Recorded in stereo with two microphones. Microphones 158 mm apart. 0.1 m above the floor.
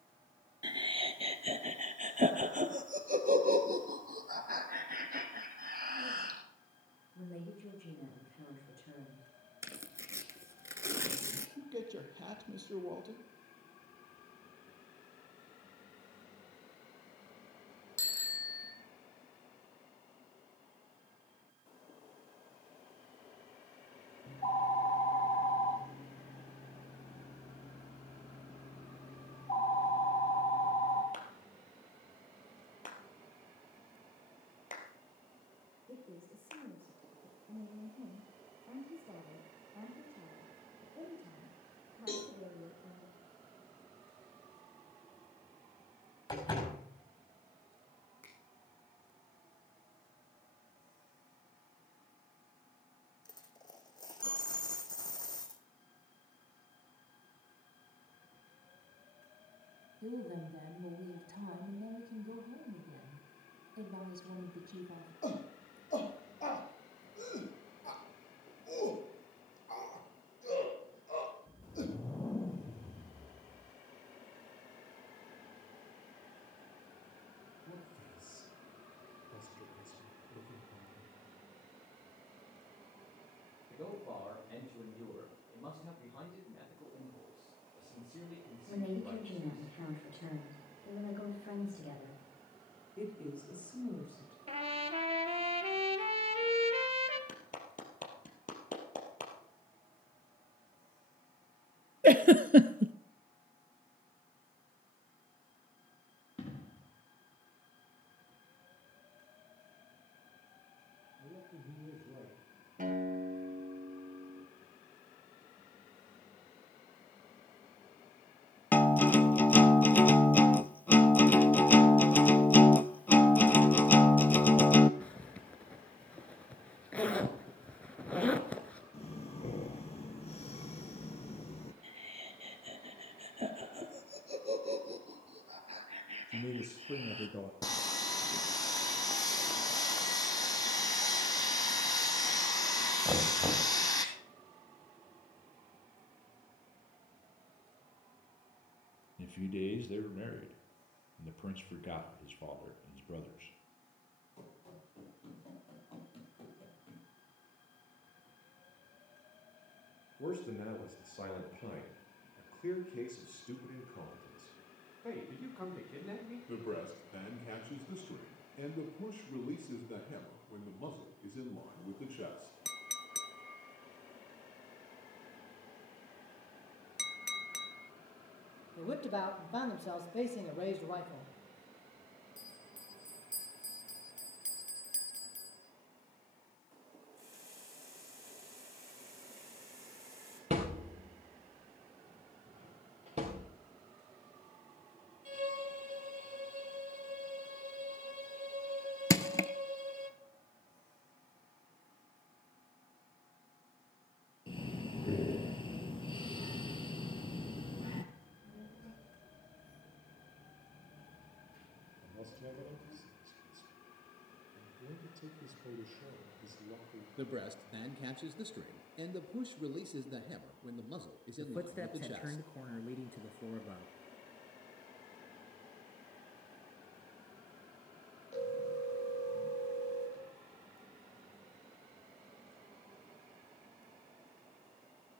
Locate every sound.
0.6 s laughter: 25° right (ahead or behind), 1.2 m; by 6.4 s 70° right (ahead or behind), 4 m
7.2 s a woman speaking: 75° left (ahead or behind), 7 m
9.6 s tearing paper: 20° right (ahead or behind), 1.3 m
11.6 s a man speaking: 25° right (ahead or behind), 2.5 m
18.0 s a bicycle bell: 20° left (ahead or behind), 3 m
24.3 s a phone ringing: 45° left (ahead or behind), 3 m
31.1 s a clap: 55° left (ahead or behind), 2.5 m
35.9 s a woman speaking: 15° right (ahead or behind), 5 m
42.1 s a cowbell: 80° left, 8 m
46.3 s a door slam: 30° left (ahead or behind), 5.5 m
48.2 s a finger snap: 10° left (ahead or behind), 6 m
53.2 s a dropped coin: 25° left (ahead or behind), 1.5 m
60.0 s a woman speaking: 70° right (ahead or behind), 4.5 m
65.2 s a shout: 55° left (ahead or behind), 4.5 m
71.5 s a whoosh: 20° left (ahead or behind), 0.7 m
77.7 s a man speaking: 60° left (ahead or behind), 7.5 m
83.7 s a man speaking: 20° left (ahead or behind), 10 m
88.7 s a woman speaking: 50° left (ahead or behind), 9.5 m
93.0 s a woman speaking: 10° left (ahead or behind), 6.5 m
94.5 s a trumpet: 40° right (ahead or behind), 1.6 m
97.3 s a clap: 60° left (ahead or behind), 3 m
102.0 s a giggle: 65° right (ahead or behind), 0.6 m
106.4 s an explosion: 40° left (ahead or behind), 5.5 m
111.2 s a man speaking: 20° right (ahead or behind), 3.5 m
112.8 s a guitar: 55° right (ahead or behind), 4 m
118.7 s a guitar: 10° left (ahead or behind), 0.5 m
125.0 s a zipper: 10° left (ahead or behind), 1.4 m
128.9 s breathing: 40° left (ahead or behind), 1.1 m
131.8 s laughter: 40° right (ahead or behind), 2.0 m
136.3 s a man speaking: 25° left (ahead or behind), 2 m
137.6 s sawing: 25° left (ahead or behind), 2 m
143.1 s knocking: 5° right (ahead or behind), 3 m
149.2 s a man speaking: 55° left (ahead or behind), 2.5 m
154.4 s running footsteps: 45° left (ahead or behind), 9 m; by 157.0 s 35° left (ahead or behind), 10.5 m
160.2 s a man speaking: 60° left (ahead or behind), 5.5 m
165.0 s a man speaking: 5° left (ahead or behind), 6 m
166.5 s a man speaking: 55° left (ahead or behind), 7 m
172.7 s a clink: centre (ahead or behind), 1.0 m
178.8 s a man speaking: 45° left (ahead or behind), 3.5 m
182.4 s a bell: 55° right (ahead or behind), 2.0 m
187.1 s a running tap: 20° right (ahead or behind), 5 m
190.5 s a thud: 45° right (ahead or behind), 4 m
195.2 s a violin: 55° right (ahead or behind), 1.4 m
199.1 s crushing: 20° left (ahead or behind), 0.6 m
204.5 s breathing: 30° left (ahead or behind), 1.6 m
208.1 s a child speaking: 75° left (ahead or behind), 5 m
212.0 s a man speaking: 55° right (ahead or behind), 4 m
217.2 s a man speaking: 30° right (ahead or behind), 1.4 m
221.4 s a man speaking: 10° left (ahead or behind), 1.3 m
228.3 s a phone ringing: 45° left (ahead or behind), 10 m